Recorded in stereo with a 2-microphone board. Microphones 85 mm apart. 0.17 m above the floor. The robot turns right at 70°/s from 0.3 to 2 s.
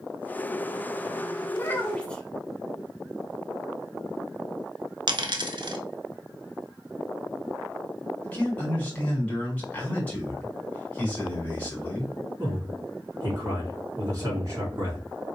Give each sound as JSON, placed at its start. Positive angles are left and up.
{"t": 1.5, "sound": "a child speaking", "side_deg": 25, "distance_m": 0.9}
{"t": 5.1, "sound": "a dropped coin", "side_deg": -60, "distance_m": 0.7}
{"t": 8.2, "sound": "a man speaking", "side_deg": 20, "distance_m": 1.7}
{"t": 12.4, "sound": "a man speaking", "side_deg": -40, "distance_m": 2.5}